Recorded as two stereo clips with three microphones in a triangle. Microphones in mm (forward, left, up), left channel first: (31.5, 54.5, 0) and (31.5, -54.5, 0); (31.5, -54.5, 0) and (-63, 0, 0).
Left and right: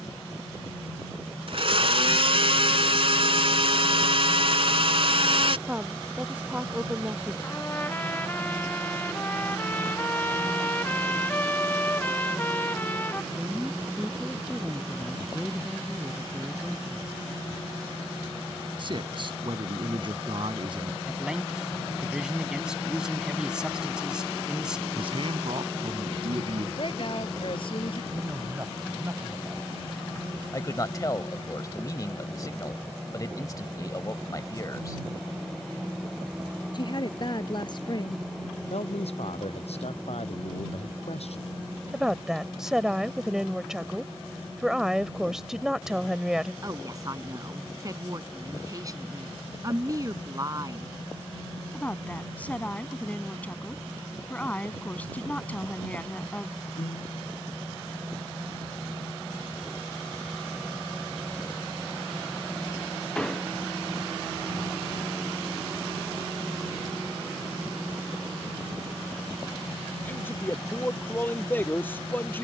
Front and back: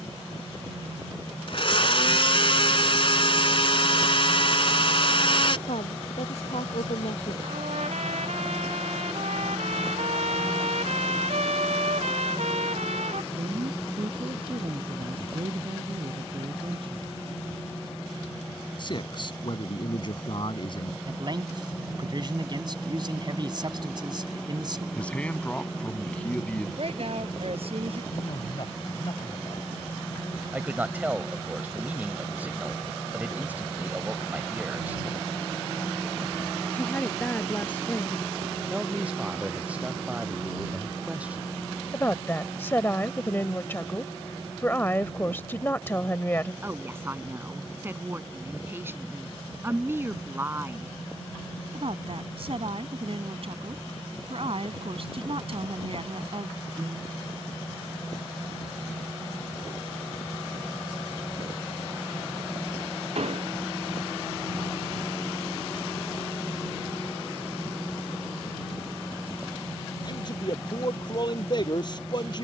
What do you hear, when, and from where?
1.5 s a blender: 60° right
5.7 s a woman speaking: 10° right
7.4 s a trumpet: 165° left
13.3 s a woman speaking: 175° right
18.8 s a man speaking: 60° right
21.1 s a man speaking: 170° right
24.9 s a man speaking: 105° right
26.8 s a woman speaking: 125° left
28.1 s a man speaking: 30° right
30.5 s a man speaking: 90° left
36.7 s a woman speaking: 45° left
38.7 s a man speaking: 75° left
41.9 s a woman speaking: 15° right
46.6 s a woman speaking: 140° right
51.7 s a woman speaking: 165° left
56.8 s a piano: 95° left
63.1 s a door slam: 175° left
70.0 s a man speaking: 20° left